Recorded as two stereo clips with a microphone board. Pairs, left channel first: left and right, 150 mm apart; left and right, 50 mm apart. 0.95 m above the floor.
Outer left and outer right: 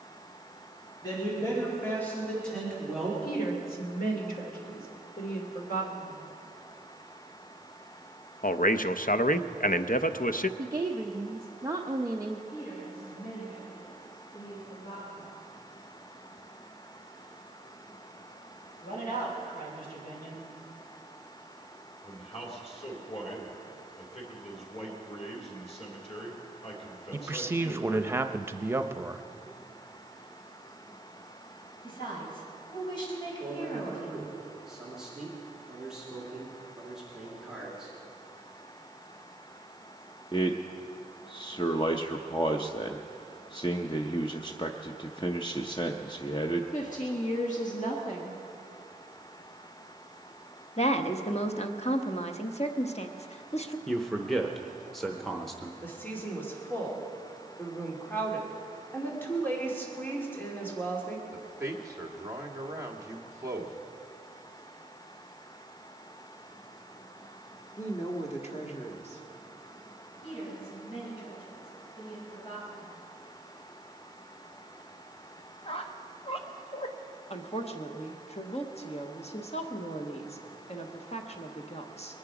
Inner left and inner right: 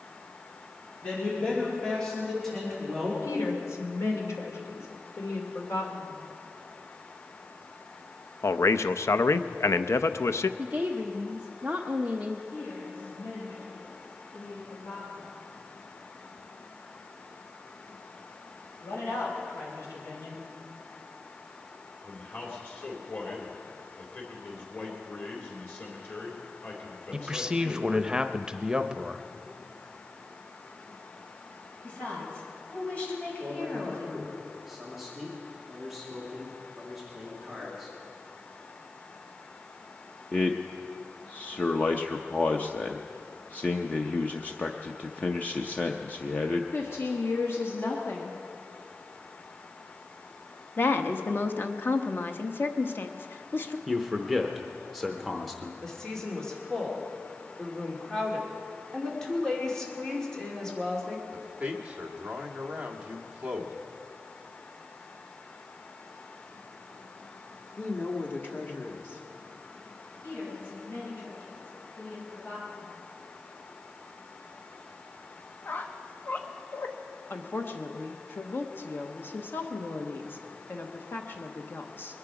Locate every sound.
1.0 s a man speaking: 25° left (ahead or behind), 2.5 m; by 3.1 s 5° right (ahead or behind), 3.5 m
3.2 s a woman speaking: 80° left, 2.5 m
8.4 s a man speaking: 65° left (ahead or behind), 0.5 m
10.6 s a woman speaking: 25° right (ahead or behind), 0.8 m
12.5 s a woman speaking: 85° left, 4.5 m
18.8 s a man speaking: 70° left (ahead or behind), 5.5 m
22.0 s a man speaking: 45° left (ahead or behind), 3.5 m
27.1 s a man speaking: 15° right (ahead or behind), 0.7 m
31.8 s a woman speaking: 30° left (ahead or behind), 5 m
33.4 s a man speaking: 5° right (ahead or behind), 2.5 m
40.3 s a man speaking: 30° left (ahead or behind), 0.6 m
46.7 s a woman speaking: 55° left (ahead or behind), 1.6 m
50.8 s a woman speaking: 45° left (ahead or behind), 0.9 m
53.9 s a man speaking: centre (ahead or behind), 0.8 m
55.8 s a woman speaking: 15° left (ahead or behind), 2.5 m
61.3 s a man speaking: 20° right (ahead or behind), 1.6 m
67.8 s a woman speaking: 45° left (ahead or behind), 1.6 m
70.2 s a woman speaking: 40° left (ahead or behind), 6.5 m
75.7 s a squeak: 40° left (ahead or behind), 1.0 m
77.3 s a woman speaking: 45° left (ahead or behind), 1.1 m